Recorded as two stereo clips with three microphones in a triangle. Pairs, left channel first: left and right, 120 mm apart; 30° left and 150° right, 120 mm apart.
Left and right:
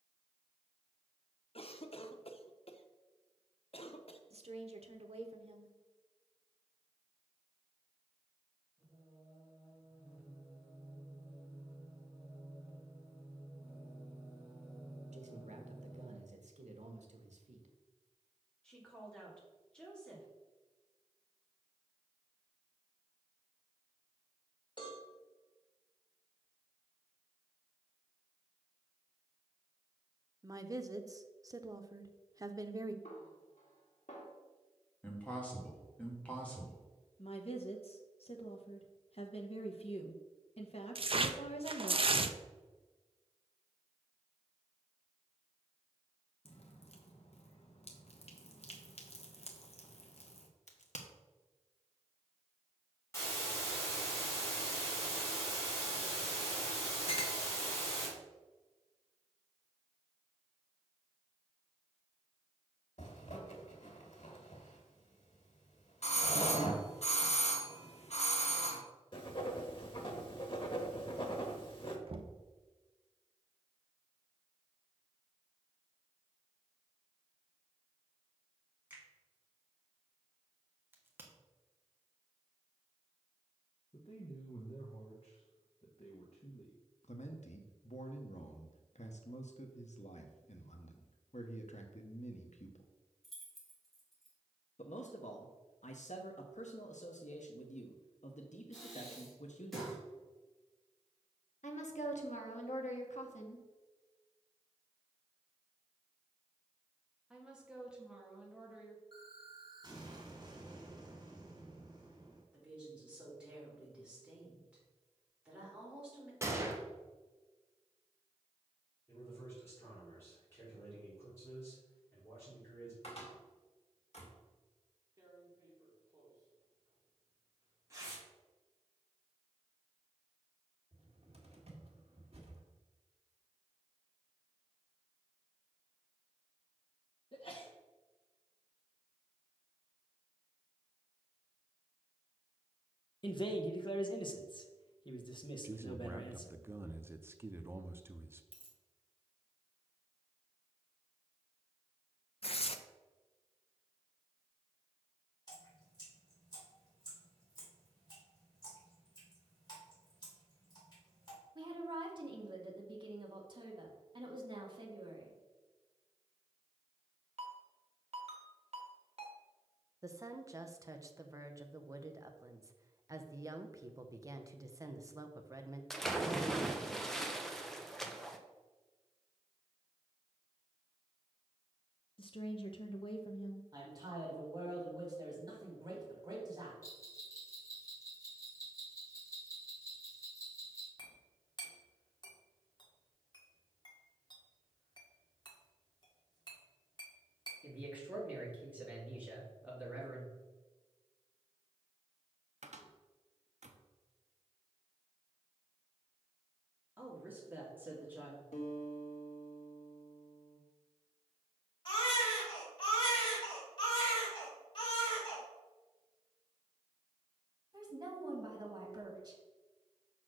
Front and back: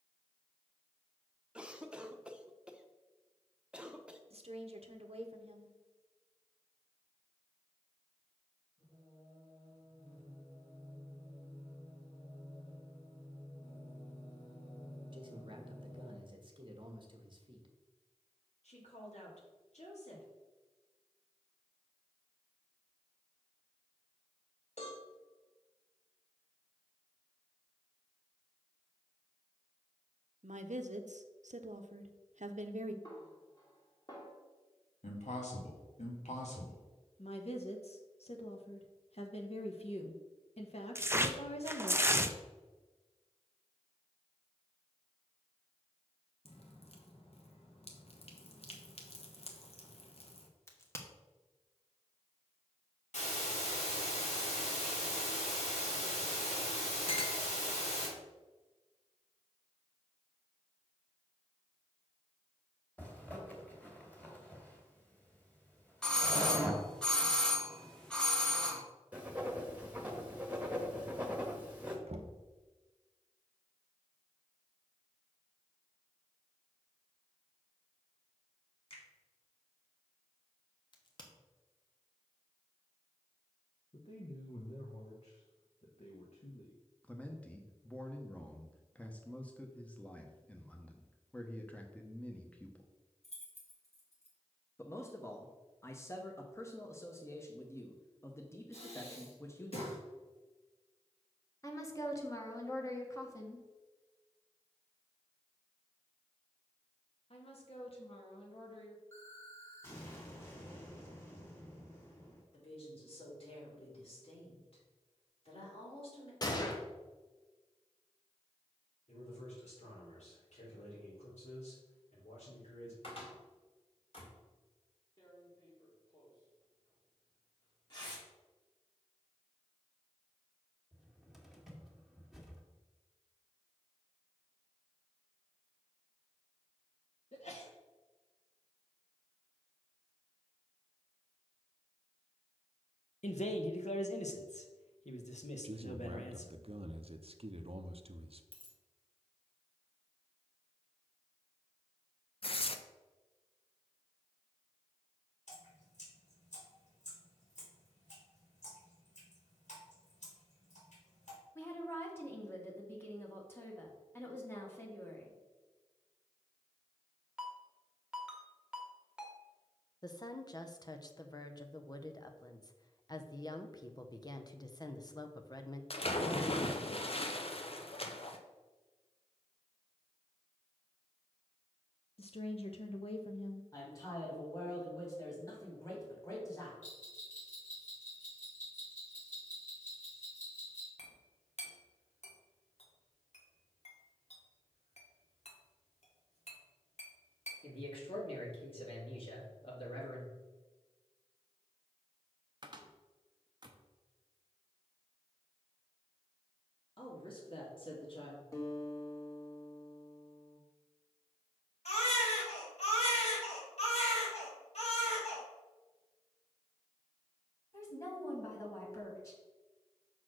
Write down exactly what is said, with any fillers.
The stranger turned away from him. Jason grabbed up the gun as it skidded almost to his feet. She called out, "Joseph!" "My visits," said Lawford, "have been very..." "Impossible, impossible." "My visits," said Lawford, "have been very few. In fact, so far as I know..." But they knew in their hearts that they were too late. Clementi, born in Rome, passed most of his life in London, where he attracted many pupils. But most of all, I sever a personal association with you of the deepest affection which you do. I must go tomorrow and order your coffin. I must go tomorrow and order your... The visions are so terribly distinct that I almost... They were the first astronomers, calculating eclipses and watching the periods of... Carrying paper close. In vain, he declared his innocence. He was dismissed with no better answer. The gun as it skidded almost to his... We had arrived in England at the beginning of October, and it was now February. The sun just touched the verge of the wooded uplands as the young people began to descend the slope of Redmond. The stranger turned away from him. I am tired of a world in which there is nothing great but great desire. In the extraordinary case of amnesia of the Reverend "I'll risk that," said the child. There's no one by the white birch.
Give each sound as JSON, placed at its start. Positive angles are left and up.
{"t": 1.6, "sound": "a cough", "azimuth_deg": 130, "distance_m": 0.9}
{"t": 4.3, "sound": "a woman speaking", "azimuth_deg": -115, "distance_m": 1.0}
{"t": 8.8, "sound": "singing", "azimuth_deg": -5, "distance_m": 3.0}
{"t": 15.1, "sound": "a man speaking", "azimuth_deg": -105, "distance_m": 1.3}
{"t": 18.6, "sound": "a woman speaking", "azimuth_deg": 10, "distance_m": 2.5}
{"t": 24.8, "sound": "a cowbell", "azimuth_deg": 40, "distance_m": 2.5}
{"t": 30.4, "sound": "a woman speaking", "azimuth_deg": -150, "distance_m": 0.7}
{"t": 33.0, "sound": "a snare drum", "azimuth_deg": 85, "distance_m": 1.9}
{"t": 35.0, "sound": "a man speaking", "azimuth_deg": 10, "distance_m": 1.7}
{"t": 37.2, "sound": "a woman speaking", "azimuth_deg": 60, "distance_m": 1.0}
{"t": 41.0, "sound": "tearing paper", "azimuth_deg": -85, "distance_m": 0.5}
{"t": 46.5, "sound": "dripping", "azimuth_deg": 60, "distance_m": 1.2}
{"t": 50.7, "sound": "a crack", "azimuth_deg": 95, "distance_m": 1.2}
{"t": 53.1, "sound": "a hiss", "azimuth_deg": 25, "distance_m": 3.5}
{"t": 57.1, "sound": "a clink", "azimuth_deg": 60, "distance_m": 0.6}
{"t": 63.0, "sound": "a zipper", "azimuth_deg": 105, "distance_m": 2.0}
{"t": 66.0, "sound": "a doorbell", "azimuth_deg": 115, "distance_m": 1.1}
{"t": 69.1, "sound": "writing", "azimuth_deg": 135, "distance_m": 1.2}
{"t": 72.1, "sound": "knocking", "azimuth_deg": -125, "distance_m": 0.7}
{"t": 78.9, "sound": "a finger snap", "azimuth_deg": -15, "distance_m": 3.0}
{"t": 80.9, "sound": "a crack", "azimuth_deg": -20, "distance_m": 1.3}
{"t": 83.9, "sound": "a man speaking", "azimuth_deg": 55, "distance_m": 1.1}
{"t": 87.0, "sound": "a man speaking", "azimuth_deg": 110, "distance_m": 0.9}
{"t": 93.2, "sound": "keys jangling", "azimuth_deg": 0, "distance_m": 1.7}
{"t": 94.8, "sound": "a man speaking", "azimuth_deg": 95, "distance_m": 0.9}
{"t": 98.7, "sound": "breathing", "azimuth_deg": 0, "distance_m": 3.5}
{"t": 101.6, "sound": "a woman speaking", "azimuth_deg": 95, "distance_m": 1.4}
{"t": 107.3, "sound": "a woman speaking", "azimuth_deg": -5, "distance_m": 2.0}
{"t": 109.1, "sound": "an explosion", "azimuth_deg": -35, "distance_m": 2.5}
{"t": 112.5, "sound": "a woman speaking", "azimuth_deg": -10, "distance_m": 3.5}
{"t": 116.4, "sound": "a gunshot", "azimuth_deg": -25, "distance_m": 1.1}
{"t": 119.1, "sound": "a man speaking", "azimuth_deg": 20, "distance_m": 3.0}
{"t": 123.0, "sound": "a cupboard door", "azimuth_deg": 60, "distance_m": 2.5}
{"t": 125.2, "sound": "tearing paper", "azimuth_deg": -25, "distance_m": 2.5}
{"t": 130.9, "sound": "a cupboard door", "azimuth_deg": -60, "distance_m": 1.7}
{"t": 137.3, "sound": "a sneeze", "azimuth_deg": 50, "distance_m": 1.8}
{"t": 143.2, "sound": "a man speaking", "azimuth_deg": 45, "distance_m": 1.0}
{"t": 145.6, "sound": "a man speaking", "azimuth_deg": -155, "distance_m": 0.6}
{"t": 148.5, "sound": "a dropped coin", "azimuth_deg": 65, "distance_m": 1.0}
{"t": 152.4, "sound": "tearing paper", "azimuth_deg": 60, "distance_m": 0.6}
{"t": 155.5, "sound": "dripping", "azimuth_deg": 35, "distance_m": 3.5}
{"t": 161.6, "sound": "a woman speaking", "azimuth_deg": -40, "distance_m": 1.7}
{"t": 167.4, "sound": "a ringtone", "azimuth_deg": -70, "distance_m": 1.7}
{"t": 170.0, "sound": "a woman speaking", "azimuth_deg": -30, "distance_m": 0.8}
{"t": 175.9, "sound": "a splash", "azimuth_deg": 5, "distance_m": 0.8}
{"t": 182.2, "sound": "a woman speaking", "azimuth_deg": 55, "distance_m": 0.5}
{"t": 183.7, "sound": "a man speaking", "azimuth_deg": -35, "distance_m": 2.5}
{"t": 186.8, "sound": "a bell", "azimuth_deg": 25, "distance_m": 2.5}
{"t": 191.0, "sound": "a clink", "azimuth_deg": 45, "distance_m": 1.6}
{"t": 197.6, "sound": "a man speaking", "azimuth_deg": -10, "distance_m": 2.5}
{"t": 202.6, "sound": "a cupboard door", "azimuth_deg": -100, "distance_m": 0.8}
{"t": 207.0, "sound": "a woman speaking", "azimuth_deg": -15, "distance_m": 2.5}
{"t": 208.5, "sound": "a guitar", "azimuth_deg": 95, "distance_m": 1.6}
{"t": 211.8, "sound": "a baby crying", "azimuth_deg": 45, "distance_m": 2.5}
{"t": 217.7, "sound": "a woman speaking", "azimuth_deg": -30, "distance_m": 2.5}